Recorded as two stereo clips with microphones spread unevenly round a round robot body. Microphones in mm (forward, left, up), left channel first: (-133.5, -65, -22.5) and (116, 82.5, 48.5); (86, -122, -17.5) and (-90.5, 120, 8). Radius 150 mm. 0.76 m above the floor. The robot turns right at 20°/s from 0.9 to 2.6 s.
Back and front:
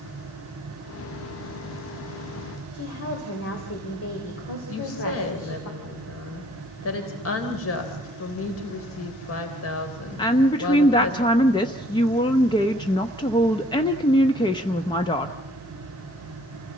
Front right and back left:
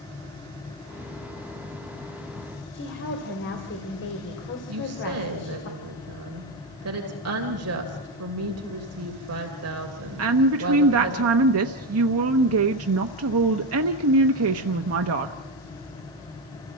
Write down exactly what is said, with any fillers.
She held her now sleeping baby close to You her say, breast. Leslie John, that it's unjust for me to receive five thousand And while the between that present time and this, you will engage not to hold any communication with my daughter.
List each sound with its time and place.
2.7 s a woman speaking: 105° right, 3 m
4.7 s a woman speaking: 170° left, 3 m
10.2 s a woman speaking: 155° left, 0.8 m